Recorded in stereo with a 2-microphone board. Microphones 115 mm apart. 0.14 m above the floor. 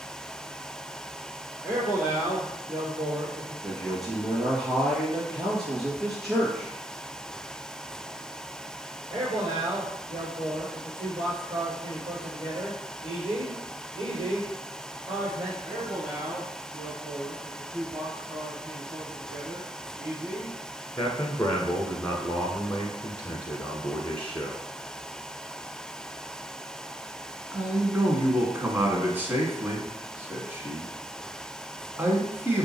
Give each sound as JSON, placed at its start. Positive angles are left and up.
{"t": 1.6, "sound": "a man speaking", "side_deg": -5, "distance_m": 3.0}
{"t": 3.6, "sound": "a man speaking", "side_deg": 0, "distance_m": 2.5}
{"t": 9.1, "sound": "a man speaking", "side_deg": -45, "distance_m": 2.5}
{"t": 15.6, "sound": "a man speaking", "side_deg": -5, "distance_m": 2.5}
{"t": 21.0, "sound": "a man speaking", "side_deg": 15, "distance_m": 1.1}
{"t": 27.5, "sound": "a man speaking", "side_deg": -20, "distance_m": 1.5}